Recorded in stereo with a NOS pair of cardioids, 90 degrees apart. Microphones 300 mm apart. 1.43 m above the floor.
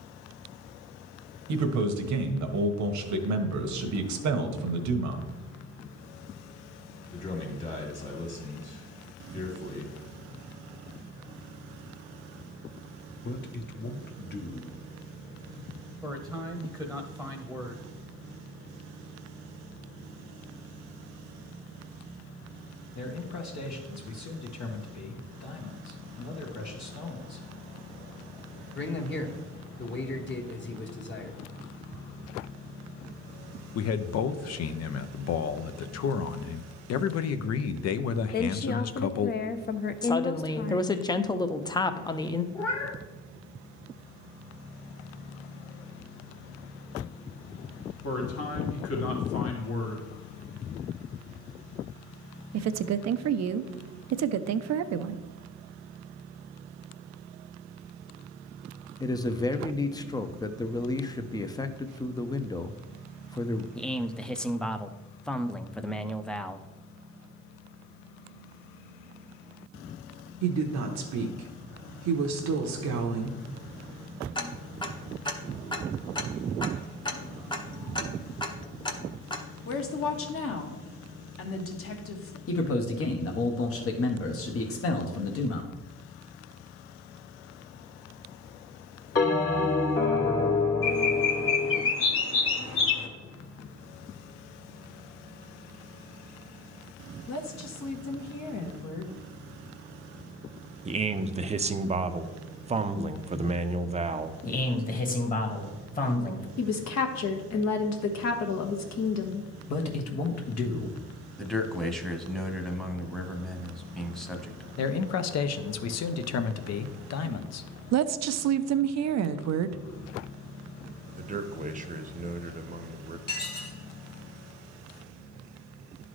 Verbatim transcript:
He proposed again that all Bolshevik members should be expelled from the Duma. The drumming died as I listened fearfully. But it won't do. For a time, he could not find word. Their incrustations we soon determined to be diamonds and other precious stones. Bring them here. The waiter did as he was desired. We had both seen them at the ball at the Turon, and everybody agreed they were the then handsomest couple. From her Suddenly, there was a gentle little tap on the in. For a time, he could not find word. If it's a good thing for you, it's a good thing for everyone. It is a very neat stroke that the release should be effected through the window for the... He aims the hissing bottle, fumbling for the manual valve. He did not speak. He was still scowling. Where's the watch now? And the detective... He proposed again that all Bolshevik members should be expelled from the Duma. Let's just leave them here, Edward. He aimed the hissing bottle, fumbling for the manual valve. He aimed the hissing bottle, fumbling. He was captured and led into the capital of his kingdom. But it won't do. The Dirt Glacier is noted among the rivermen as being subject. Their incrustations we soon determined to be diamonds. Let's just leave them here, Edward. The Dirt Glacier is noted among the rivermen.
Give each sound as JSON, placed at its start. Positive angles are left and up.
{"t": 1.5, "sound": "a man speaking", "azimuth_deg": -70, "distance_m": 1.1}
{"t": 7.1, "sound": "a man speaking", "azimuth_deg": 40, "distance_m": 2.5}
{"t": 13.2, "sound": "a man speaking", "azimuth_deg": 35, "distance_m": 1.0}
{"t": 16.0, "sound": "a man speaking", "azimuth_deg": 0, "distance_m": 1.0}
{"t": 22.9, "sound": "a man speaking", "azimuth_deg": 65, "distance_m": 1.5}
{"t": 28.8, "sound": "a man speaking", "azimuth_deg": 40, "distance_m": 1.4}
{"t": 33.8, "sound": "a man speaking", "azimuth_deg": 60, "distance_m": 0.6}
{"t": 38.3, "sound": "a woman speaking", "azimuth_deg": 35, "distance_m": 0.7}
{"t": 40.0, "sound": "a woman speaking", "azimuth_deg": 15, "distance_m": 0.6}
{"t": 42.5, "sound": "a cat meowing", "azimuth_deg": 55, "distance_m": 1.9}
{"t": 48.0, "sound": "a man speaking", "azimuth_deg": 55, "distance_m": 1.5}
{"t": 52.5, "sound": "a woman speaking", "azimuth_deg": -60, "distance_m": 0.5}
{"t": 59.0, "sound": "a man speaking", "azimuth_deg": 15, "distance_m": 0.6}
{"t": 63.8, "sound": "a man speaking", "azimuth_deg": 5, "distance_m": 0.6}
{"t": 70.4, "sound": "a woman speaking", "azimuth_deg": -70, "distance_m": 0.9}
{"t": 74.3, "sound": "ticking", "azimuth_deg": 15, "distance_m": 0.9}
{"t": 79.7, "sound": "a woman speaking", "azimuth_deg": 45, "distance_m": 1.4}
{"t": 82.5, "sound": "a man speaking", "azimuth_deg": 50, "distance_m": 1.1}
{"t": 89.2, "sound": "a bell", "azimuth_deg": 55, "distance_m": 2.0}
{"t": 90.8, "sound": "a bird", "azimuth_deg": 45, "distance_m": 1.1}
{"t": 97.3, "sound": "a woman speaking", "azimuth_deg": 65, "distance_m": 1.4}
{"t": 100.8, "sound": "a man speaking", "azimuth_deg": -25, "distance_m": 0.6}
{"t": 104.5, "sound": "a man speaking", "azimuth_deg": 30, "distance_m": 1.6}
{"t": 106.6, "sound": "a woman speaking", "azimuth_deg": 65, "distance_m": 1.2}
{"t": 109.7, "sound": "a man speaking", "azimuth_deg": 65, "distance_m": 1.4}
{"t": 111.4, "sound": "a man speaking", "azimuth_deg": 0, "distance_m": 1.1}
{"t": 114.8, "sound": "a man speaking", "azimuth_deg": 60, "distance_m": 0.7}
{"t": 117.9, "sound": "a woman speaking", "azimuth_deg": -60, "distance_m": 0.5}
{"t": 121.2, "sound": "a man speaking", "azimuth_deg": -25, "distance_m": 0.8}
{"t": 123.3, "sound": "dishes clattering", "azimuth_deg": 35, "distance_m": 1.8}